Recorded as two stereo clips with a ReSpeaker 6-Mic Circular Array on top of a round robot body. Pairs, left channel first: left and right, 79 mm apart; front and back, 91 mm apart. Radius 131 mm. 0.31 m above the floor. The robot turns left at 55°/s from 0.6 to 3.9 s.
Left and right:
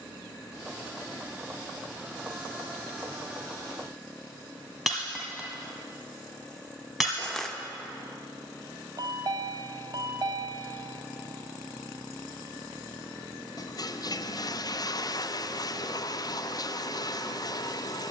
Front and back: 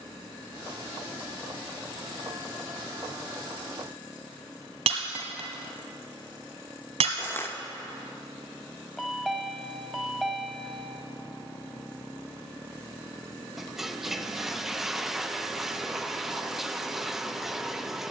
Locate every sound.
4.9 s breaking glass: straight behind, 1.4 m
7.2 s crushing: 15° left, 1.0 m
9.0 s a chime: 85° right, 1.2 m
13.6 s a toilet flushing: 95° left, 0.5 m